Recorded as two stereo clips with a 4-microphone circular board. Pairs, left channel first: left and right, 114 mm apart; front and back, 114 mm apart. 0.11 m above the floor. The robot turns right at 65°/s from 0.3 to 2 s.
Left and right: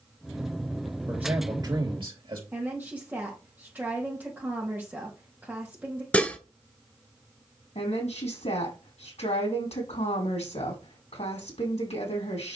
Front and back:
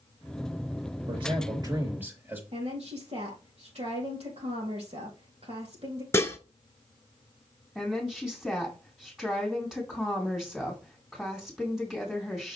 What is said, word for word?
For example, dreams as... And then she sat, striving to calm herself, clasping the... And then she sat, striving to calm herself, clasping together her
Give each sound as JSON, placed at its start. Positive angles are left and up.
{"t": 1.1, "sound": "a man speaking", "azimuth_deg": -175, "distance_m": 2.5}
{"t": 2.5, "sound": "a woman speaking", "azimuth_deg": -165, "distance_m": 4.0}
{"t": 6.1, "sound": "dishes clattering", "azimuth_deg": 25, "distance_m": 0.9}
{"t": 7.8, "sound": "a woman speaking", "azimuth_deg": 90, "distance_m": 4.0}